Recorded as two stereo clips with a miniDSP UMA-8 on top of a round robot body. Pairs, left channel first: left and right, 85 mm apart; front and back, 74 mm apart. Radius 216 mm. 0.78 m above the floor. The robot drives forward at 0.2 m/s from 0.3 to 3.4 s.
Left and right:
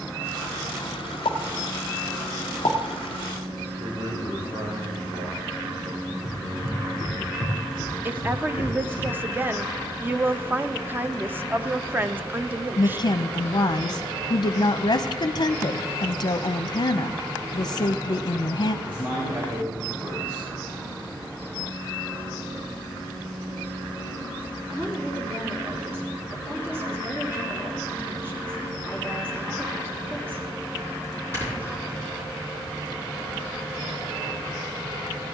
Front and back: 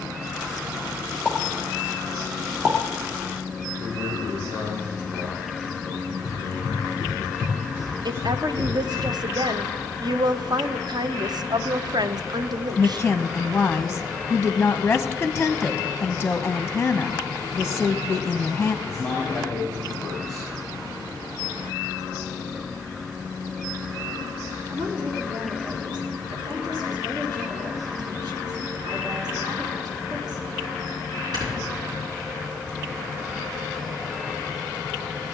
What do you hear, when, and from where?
1.2 s a pop: 75° left, 0.8 m; by 2.8 s 105° left, 0.8 m
3.8 s a man speaking: 110° right, 3.5 m
6.2 s running footsteps: 100° right, 2.5 m; by 9.1 s 125° right, 3.5 m
8.1 s a woman speaking: 155° right, 0.6 m
12.8 s a woman speaking: 75° left, 0.6 m
18.9 s a man speaking: 85° right, 3.5 m
24.7 s a woman speaking: 155° right, 2.5 m
31.3 s snoring: 145° right, 3.5 m